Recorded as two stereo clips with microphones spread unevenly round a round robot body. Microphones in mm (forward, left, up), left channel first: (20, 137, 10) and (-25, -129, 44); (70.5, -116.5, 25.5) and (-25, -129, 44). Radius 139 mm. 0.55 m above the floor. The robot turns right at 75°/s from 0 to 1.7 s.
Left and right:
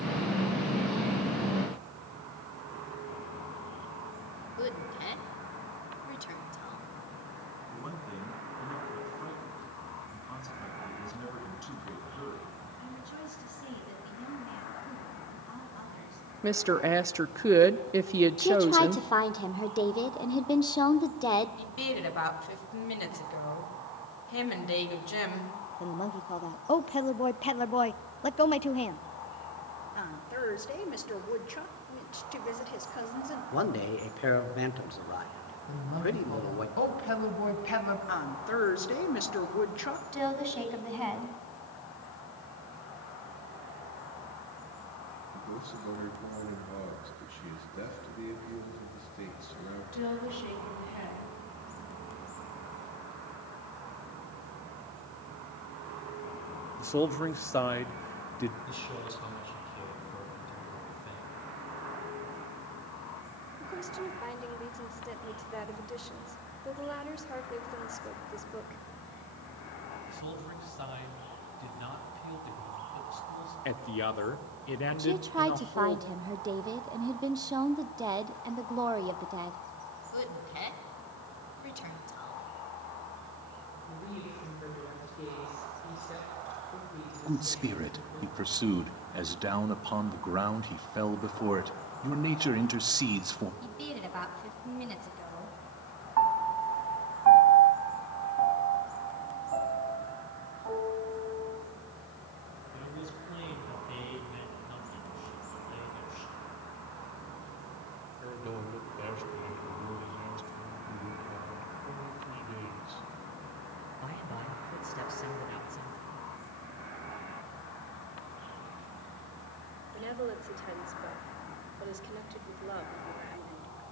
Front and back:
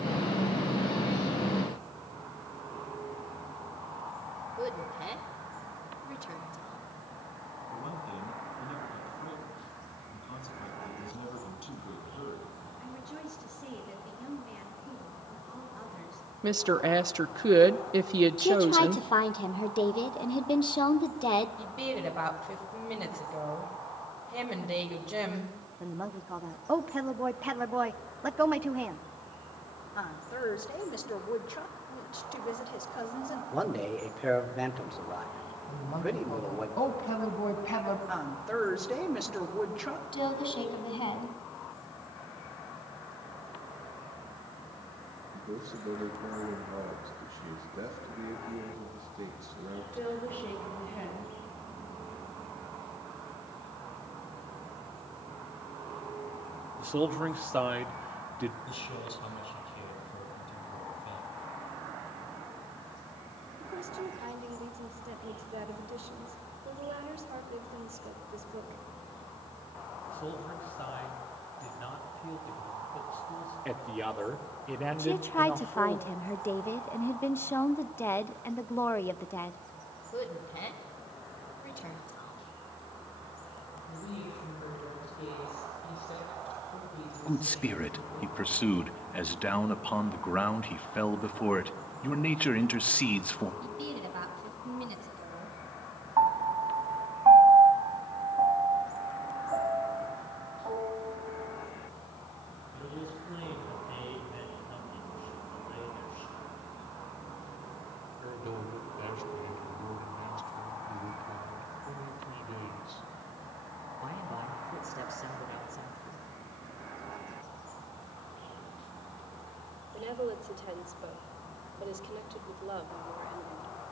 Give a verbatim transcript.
Couldn't it? returned Tom. For one thing, we never get frightened, and consequently there's never been too great a hurry. I rejoice to see that the young man could, of all others... Mister Astor could, if he had chosen... You tried to find him, Her David, and had been shown the dead... He did it about fifteen minutes ago. Him and Dago Jim. Then the monkey called out, "Oh, peddler boy, peddler boy, let go my two hands." On Thursday, Mister Woodchuck went to visit his cousins in... One day, a pair of bantams arrived. Pretty little white... Oh, peddler boy, peddler... On Thursday, Mister Woodchuck... Still the shake of the head. He boasts about her cattle and hogs, but she is deaf to the appeals of the state surrounding... Still the shake of the head. The soldiering side did... This shows how much he cared for a contemporary family. The question of binding leads incidentally to that of editions, though the latter is hardly within the scope of this book. The soldiering side did not appeal to him, but the schools... At the other, it ended... She had tried to find him, Her David, and had been shown the dead and the glory of the dead. Couldn't it? returned Tom. Relieved from her direct gaze, he stepped quickly to... Good spirit, he pursued, as down upon the ground he fell before it. Your nature intercedes for... He beat it about fifteen minutes ago. It was plain that they meant nothing should delay their ship. Herodor looked bashfully at her lord and master, who replied, "Only three days." By and by, footsteps sounded outside. Benevolence attends both, but is connected with love on more eminent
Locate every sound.
4.6 s a woman speaking: 110° left, 2 m
7.7 s a man speaking: 5° left, 7 m
12.8 s a woman speaking: 95° left, 7 m
16.4 s a woman speaking: straight behind, 0.8 m
18.4 s a woman speaking: 10° left, 1.1 m
21.6 s a woman speaking: 115° left, 3 m
25.8 s a woman speaking: 115° left, 0.7 m
29.9 s a woman speaking: 25° left, 1.9 m
33.5 s a man speaking: 95° left, 1.8 m
35.7 s a woman speaking: 45° left, 3.5 m
38.1 s a woman speaking: 95° left, 1.7 m
40.1 s a woman speaking: 5° right, 4 m
45.3 s a man speaking: 140° left, 8 m
49.9 s a woman speaking: 75° left, 7 m
56.8 s a man speaking: 120° left, 0.8 m
58.6 s a man speaking: 10° left, 5.5 m
63.6 s a woman speaking: 165° left, 2 m
70.1 s a man speaking: 70° left, 4 m
73.7 s a man speaking: 95° left, 1.2 m
75.0 s a woman speaking: 20° right, 0.8 m
80.1 s a woman speaking: 60° left, 3 m
83.9 s a woman speaking: 15° left, 8 m
87.2 s a man speaking: 25° right, 0.9 m
93.6 s a woman speaking: 170° left, 4.5 m
96.2 s a piano: 140° right, 2 m
102.7 s a man speaking: 75° left, 7 m
108.2 s a man speaking: 170° right, 3 m
114.0 s a man speaking: 140° left, 7 m
119.9 s a woman speaking: 150° right, 2.0 m